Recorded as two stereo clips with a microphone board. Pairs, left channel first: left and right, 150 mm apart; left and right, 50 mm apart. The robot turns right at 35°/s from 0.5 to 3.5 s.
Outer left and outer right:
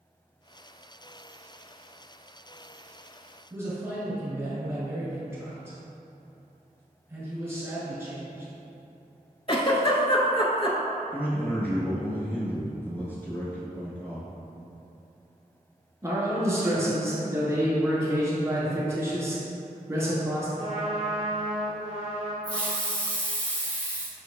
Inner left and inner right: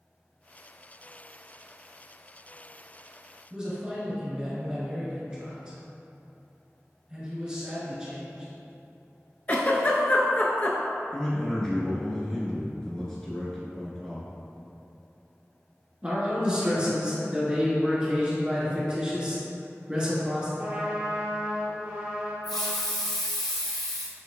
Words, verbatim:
He was a fine-looking man whom I married in Trent, and he was sadly changed. Human energy will only hinder unless directed by God. Our own distresses, though they were occasioned by the fictitious reciprocity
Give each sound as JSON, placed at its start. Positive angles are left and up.
{"t": 3.5, "sound": "a man speaking", "side_deg": -15, "distance_m": 1.5}
{"t": 9.5, "sound": "a giggle", "side_deg": 35, "distance_m": 0.5}
{"t": 11.1, "sound": "a man speaking", "side_deg": 15, "distance_m": 1.2}
{"t": 16.0, "sound": "a man speaking", "side_deg": -20, "distance_m": 1.1}
{"t": 20.6, "sound": "a trumpet", "side_deg": -50, "distance_m": 1.5}
{"t": 22.4, "sound": "a hiss", "side_deg": 10, "distance_m": 0.9}